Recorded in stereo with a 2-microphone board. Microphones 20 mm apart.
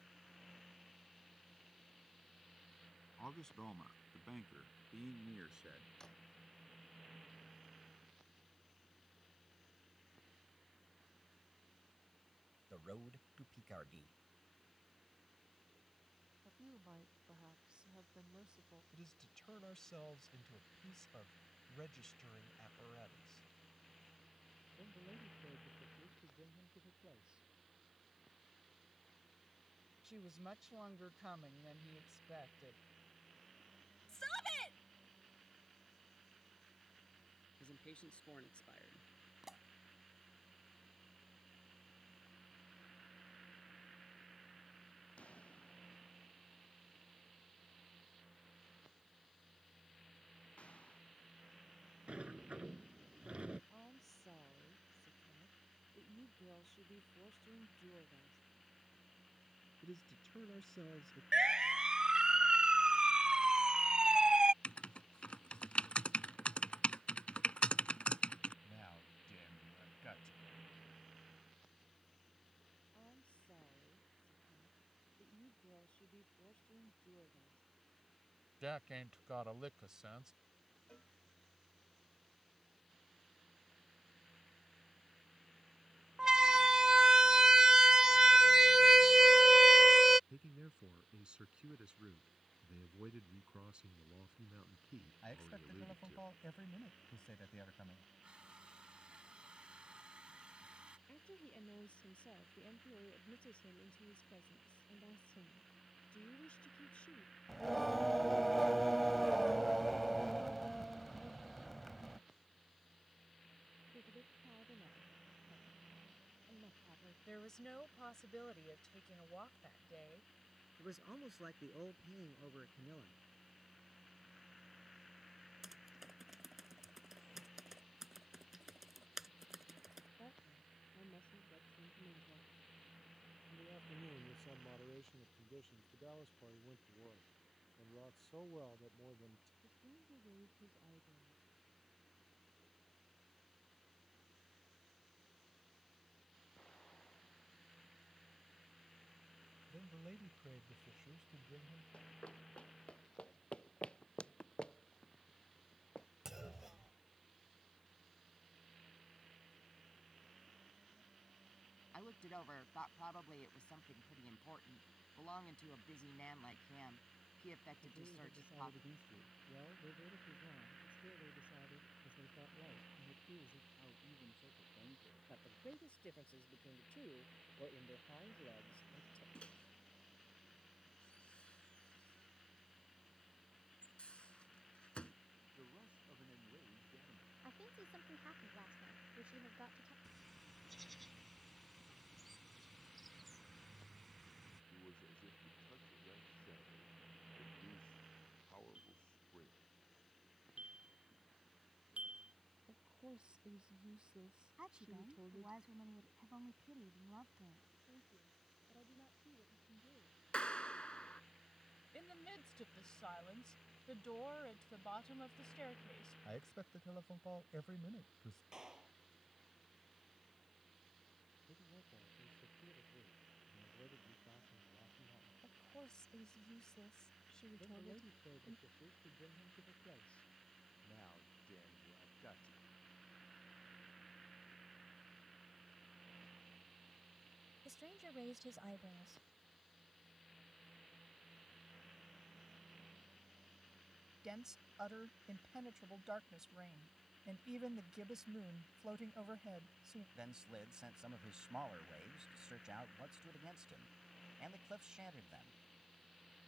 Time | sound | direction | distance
3.2 | a man speaking | 35° left (ahead or behind) | ?
6.0 | a drawer | 25° left (ahead or behind) | ?
12.7 | a man speaking | 10° left (ahead or behind) | ?
16.4 | a woman speaking | 45° right (ahead or behind) | ?
18.9 | a man speaking | 20° left (ahead or behind) | ?
24.7 | a man speaking | 40° right (ahead or behind) | ?
30.0 | a woman speaking | 20° right (ahead or behind) | ?
34.1 | a shout | 20° left (ahead or behind) | ?
37.6 | a man speaking | 55° left (ahead or behind) | ?
39.4 | a pop | 10° right (ahead or behind) | ?
45.2 | a pop | 85° left | ?
52.1 | a sliding door | 70° right (ahead or behind) | ?
53.7 | a woman speaking | 10° left (ahead or behind) | ?
59.8 | a man speaking | 20° left (ahead or behind) | ?
61.3 | a siren | 30° right (ahead or behind) | ?
64.6 | writing | 70° left (ahead or behind) | ?
68.6 | a man speaking | 45° left (ahead or behind) | ?
72.9 | a woman speaking | 65° left (ahead or behind) | ?
78.6 | a man speaking | 30° right (ahead or behind) | ?
80.9 | a cowbell | 55° left (ahead or behind) | ?
86.2 | a siren | 35° right (ahead or behind) | ?
90.3 | a man speaking | 55° right (ahead or behind) | ?
95.2 | a man speaking | 40° left (ahead or behind) | ?
98.2 | crushing | 60° right (ahead or behind) | ?
101.1 | a woman speaking | 70° left (ahead or behind) | ?
107.5 | singing | centre (ahead or behind) | ?
113.9 | a woman speaking | 45° right (ahead or behind) | ?
117.3 | a woman speaking | 30° left (ahead or behind) | ?
120.8 | a man speaking | 10° right (ahead or behind) | ?
125.6 | typing on a keyboard | 10° right (ahead or behind) | ?
130.2 | a woman speaking | 65° left (ahead or behind) | ?
133.5 | a man speaking | 15° left (ahead or behind) | ?
139.6 | a woman speaking | 85° right | ?
146.6 | an explosion | 55° left (ahead or behind) | ?
149.7 | a man speaking | 30° right (ahead or behind) | ?
151.9 | running footsteps | 65° left (ahead or behind) | ?
156.2 | a clunk | 25° right (ahead or behind) | ?
161.9 | a woman speaking | 60° left (ahead or behind) | ?
167.8 | a man speaking | 80° right | ?
173.8 | a man speaking | 15° right (ahead or behind) | ?
175.3 | a man speaking | 80° left | ?
179.3 | a microwave | 65° left (ahead or behind) | ?
185.5 | a man speaking | 70° right (ahead or behind) | ?
187.4 | a woman speaking | 60° right (ahead or behind) | ?
190.0 | a bird | centre (ahead or behind) | ?
194.7 | a man speaking | 65° left (ahead or behind) | ?
198.8 | a bell | 85° right | ?
202.7 | a woman speaking | 45° right (ahead or behind) | ?
204.6 | a woman speaking | 45° right (ahead or behind) | ?
207.9 | a woman speaking | 75° left (ahead or behind) | ?
210.3 | a clap | 55° left (ahead or behind) | ?
211.9 | a woman speaking | 35° left (ahead or behind) | ?
216.2 | a man speaking | 20° left (ahead or behind) | ?
218.5 | a clap | 25° right (ahead or behind) | ?
221.5 | a man speaking | 65° left (ahead or behind) | ?
225.4 | a woman speaking | 35° left (ahead or behind) | ?
227.6 | a man speaking | 70° left (ahead or behind) | ?
230.8 | a man speaking | 75° left (ahead or behind) | ?
237.7 | a woman speaking | 10° right (ahead or behind) | ?
244.2 | a woman speaking | 25° right (ahead or behind) | ?
250.2 | a man speaking | 40° right (ahead or behind) | ?